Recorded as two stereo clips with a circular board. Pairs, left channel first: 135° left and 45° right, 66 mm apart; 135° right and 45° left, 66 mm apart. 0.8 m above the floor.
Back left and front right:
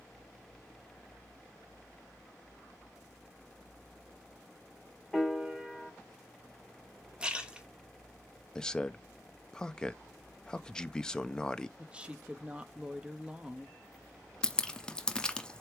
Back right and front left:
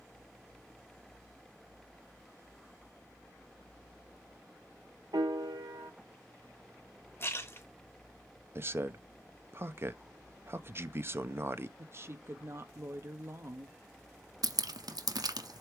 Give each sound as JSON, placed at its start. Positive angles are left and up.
{"t": 5.1, "sound": "a piano", "azimuth_deg": 45, "distance_m": 2.5}
{"t": 7.2, "sound": "a splash", "azimuth_deg": -110, "distance_m": 1.2}
{"t": 8.6, "sound": "a man speaking", "azimuth_deg": 60, "distance_m": 0.6}
{"t": 11.8, "sound": "a woman speaking", "azimuth_deg": 20, "distance_m": 0.9}
{"t": 14.4, "sound": "dripping", "azimuth_deg": 60, "distance_m": 0.8}